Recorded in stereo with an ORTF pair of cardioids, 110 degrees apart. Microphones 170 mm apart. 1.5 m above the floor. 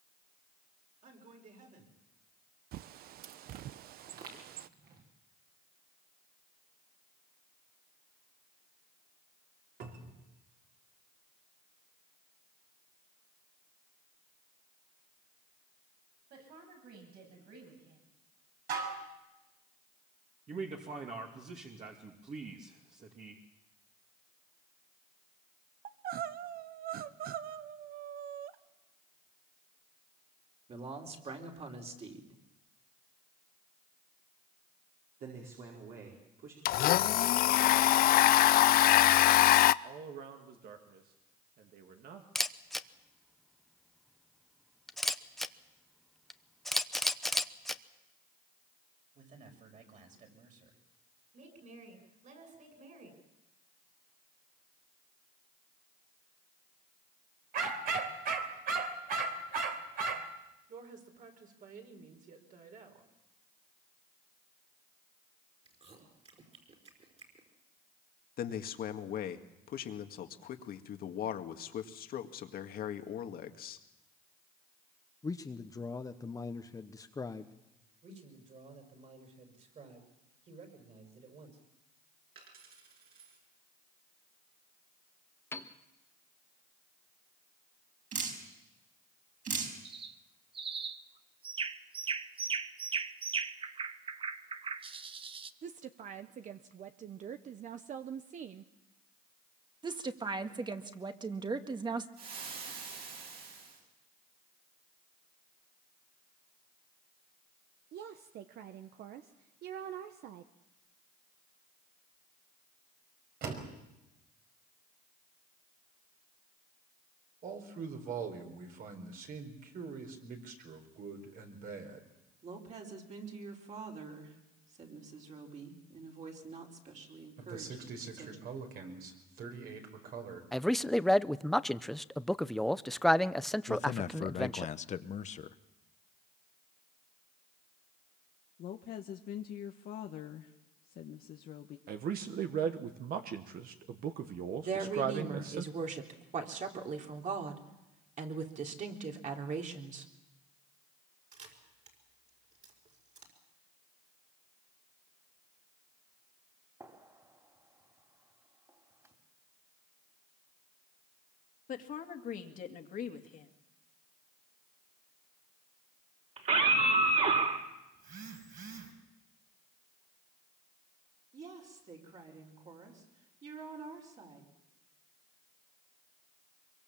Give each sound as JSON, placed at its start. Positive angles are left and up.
{"t": 1.0, "sound": "a man speaking", "azimuth_deg": -50, "distance_m": 6.0}
{"t": 2.7, "sound": "a bird", "azimuth_deg": -70, "distance_m": 0.7}
{"t": 4.1, "sound": "footsteps", "azimuth_deg": -65, "distance_m": 6.5}
{"t": 9.8, "sound": "a cupboard door", "azimuth_deg": -65, "distance_m": 4.0}
{"t": 16.3, "sound": "a woman speaking", "azimuth_deg": -65, "distance_m": 9.0}
{"t": 18.7, "sound": "dishes clattering", "azimuth_deg": -70, "distance_m": 6.0}
{"t": 20.5, "sound": "a man speaking", "azimuth_deg": -40, "distance_m": 2.5}
{"t": 25.9, "sound": "crying", "azimuth_deg": -65, "distance_m": 1.0}
{"t": 30.7, "sound": "a man speaking", "azimuth_deg": -35, "distance_m": 4.0}
{"t": 35.2, "sound": "a man speaking", "azimuth_deg": -65, "distance_m": 5.0}
{"t": 36.6, "sound": "a blender", "azimuth_deg": 60, "distance_m": 0.6}
{"t": 39.8, "sound": "a man speaking", "azimuth_deg": -65, "distance_m": 2.0}
{"t": 42.4, "sound": "a camera shutter", "azimuth_deg": 0, "distance_m": 0.9}
{"t": 49.1, "sound": "a man speaking", "azimuth_deg": -50, "distance_m": 6.0}
{"t": 51.3, "sound": "a woman speaking", "azimuth_deg": -50, "distance_m": 8.5}
{"t": 57.5, "sound": "a dog barking", "azimuth_deg": -65, "distance_m": 3.0}
{"t": 60.7, "sound": "a woman speaking", "azimuth_deg": -55, "distance_m": 5.5}
{"t": 65.7, "sound": "chewing", "azimuth_deg": -40, "distance_m": 5.0}
{"t": 68.4, "sound": "a man speaking", "azimuth_deg": 60, "distance_m": 1.9}
{"t": 75.2, "sound": "a man speaking", "azimuth_deg": 20, "distance_m": 1.1}
{"t": 78.0, "sound": "a man speaking", "azimuth_deg": -45, "distance_m": 6.5}
{"t": 82.3, "sound": "a dropped coin", "azimuth_deg": -65, "distance_m": 8.5}
{"t": 85.5, "sound": "a piano", "azimuth_deg": 15, "distance_m": 1.5}
{"t": 88.1, "sound": "dripping", "azimuth_deg": -50, "distance_m": 5.5}
{"t": 89.8, "sound": "a bird", "azimuth_deg": -30, "distance_m": 1.0}
{"t": 95.6, "sound": "a woman speaking", "azimuth_deg": -50, "distance_m": 1.0}
{"t": 99.8, "sound": "a woman speaking", "azimuth_deg": -25, "distance_m": 1.8}
{"t": 102.2, "sound": "frying", "azimuth_deg": -60, "distance_m": 8.5}
{"t": 107.9, "sound": "a woman speaking", "azimuth_deg": -70, "distance_m": 1.1}
{"t": 113.4, "sound": "a door slam", "azimuth_deg": -70, "distance_m": 5.0}
{"t": 117.4, "sound": "a man speaking", "azimuth_deg": -60, "distance_m": 4.5}
{"t": 122.4, "sound": "a woman speaking", "azimuth_deg": -45, "distance_m": 4.5}
{"t": 127.4, "sound": "a man speaking", "azimuth_deg": -65, "distance_m": 5.5}
{"t": 130.5, "sound": "a man speaking", "azimuth_deg": 0, "distance_m": 0.7}
{"t": 133.7, "sound": "a man speaking", "azimuth_deg": 45, "distance_m": 1.1}
{"t": 138.6, "sound": "a woman speaking", "azimuth_deg": 65, "distance_m": 1.2}
{"t": 141.9, "sound": "a man speaking", "azimuth_deg": -60, "distance_m": 1.4}
{"t": 144.7, "sound": "a woman speaking", "azimuth_deg": -50, "distance_m": 3.5}
{"t": 151.3, "sound": "a camera shutter", "azimuth_deg": -45, "distance_m": 5.0}
{"t": 156.8, "sound": "a gunshot", "azimuth_deg": -20, "distance_m": 3.5}
{"t": 161.7, "sound": "a woman speaking", "azimuth_deg": 50, "distance_m": 2.5}
{"t": 166.4, "sound": "a scream", "azimuth_deg": -45, "distance_m": 5.0}
{"t": 167.9, "sound": "a phone buzzing", "azimuth_deg": -55, "distance_m": 5.0}
{"t": 171.3, "sound": "a woman speaking", "azimuth_deg": -45, "distance_m": 4.5}